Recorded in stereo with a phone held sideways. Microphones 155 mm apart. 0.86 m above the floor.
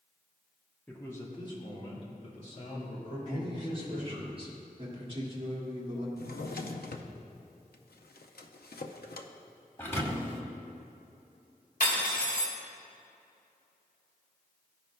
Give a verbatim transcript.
It was at this moment that the sound of approaching footsteps, and particularly the loud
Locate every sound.
0.9 s a man speaking: 10° left (ahead or behind), 1.3 m; by 4.2 s 50° left (ahead or behind), 4.5 m
3.2 s a man speaking: 35° right (ahead or behind), 1.8 m
6.2 s a drawer: 85° left, 0.6 m
9.8 s a thud: 15° left (ahead or behind), 0.8 m
11.8 s cutlery clinking: 60° left (ahead or behind), 1.5 m